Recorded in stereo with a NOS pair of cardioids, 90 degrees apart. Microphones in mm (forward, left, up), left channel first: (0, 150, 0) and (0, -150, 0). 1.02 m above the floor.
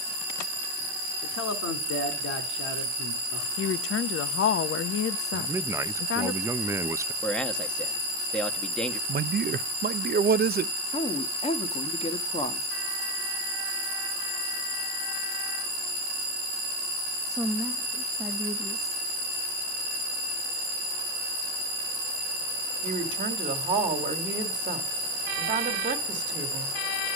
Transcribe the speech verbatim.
The telephone's dead, Dad shouted from above. He returned to the hall where he had sat. At midnight, while a... the young man was... Whereas, I said, they ought to be dangerous. My dear, my dear, what is it? How are we ever going to get across? So mad, my beauties. He returned to the hall where he had supped and found a breakfast table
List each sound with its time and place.
1.2 s a man speaking: 65° left, 2.5 m
3.6 s a woman speaking: 50° left, 0.8 m
5.3 s a man speaking: 10° right, 0.5 m
7.2 s a man speaking: 5° left, 1.2 m
9.1 s a man speaking: 35° right, 0.6 m
10.9 s a woman speaking: 20° left, 1.2 m
17.3 s a woman speaking: straight ahead, 0.9 m
22.8 s a woman speaking: 30° right, 1.8 m